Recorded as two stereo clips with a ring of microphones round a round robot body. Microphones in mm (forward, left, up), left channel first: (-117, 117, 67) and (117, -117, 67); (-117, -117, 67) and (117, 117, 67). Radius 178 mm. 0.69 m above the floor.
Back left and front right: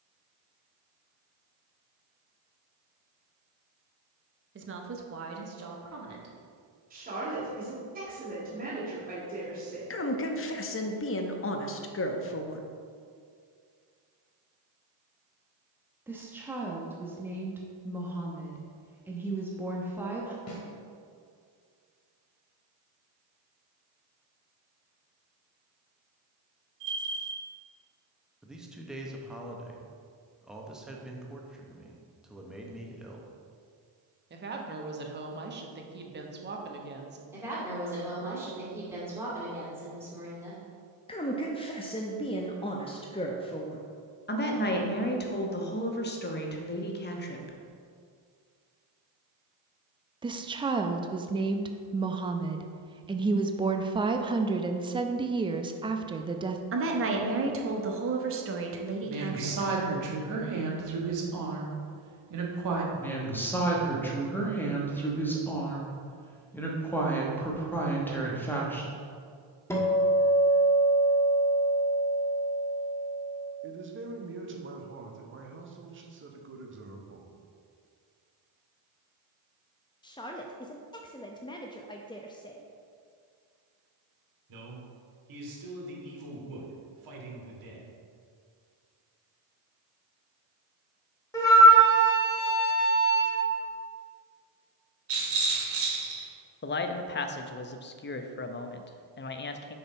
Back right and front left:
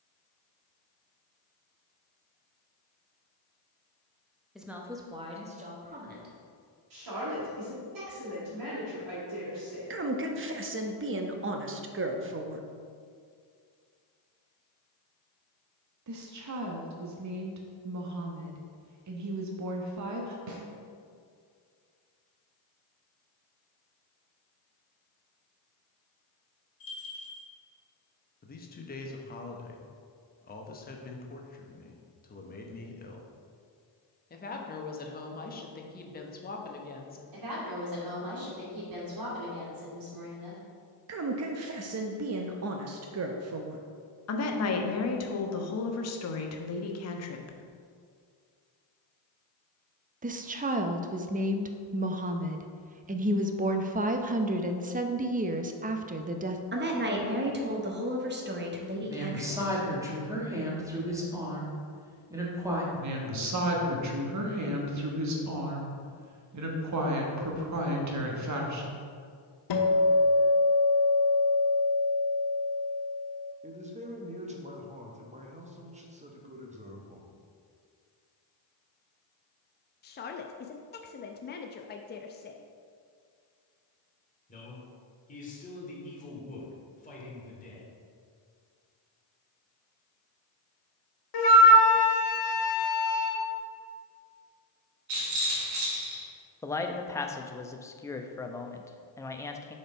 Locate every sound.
4.5 s a woman speaking: 45° right, 0.9 m; by 6.3 s 15° right, 1.5 m
6.9 s a woman speaking: 20° left, 2 m
9.9 s a woman speaking: 90° left, 0.8 m
16.1 s a woman speaking: 40° left, 0.8 m
20.5 s a snare drum: 85° left, 1.3 m
26.8 s a bell: 85° right, 2.5 m
28.4 s a man speaking: 130° right, 1.0 m
34.3 s a woman speaking: 85° right, 1.0 m
37.3 s a woman speaking: 40° left, 2.5 m
41.1 s a woman speaking: 65° left, 0.6 m
44.3 s a woman speaking: 170° right, 0.9 m
50.2 s a woman speaking: 15° left, 0.5 m
56.7 s a woman speaking: 5° right, 1.0 m
59.0 s a woman speaking: 35° right, 1.5 m
62.9 s a woman speaking: 55° left, 1.2 m
69.7 s a guitar: 145° right, 1.0 m
73.6 s a man speaking: 15° right, 1.0 m
80.0 s a woman speaking: 160° right, 0.5 m
84.5 s a man speaking: 70° right, 1.9 m
91.3 s a flute: 145° right, 1.6 m
95.1 s a rattle: 5° left, 1.9 m
96.6 s a man speaking: 150° left, 0.5 m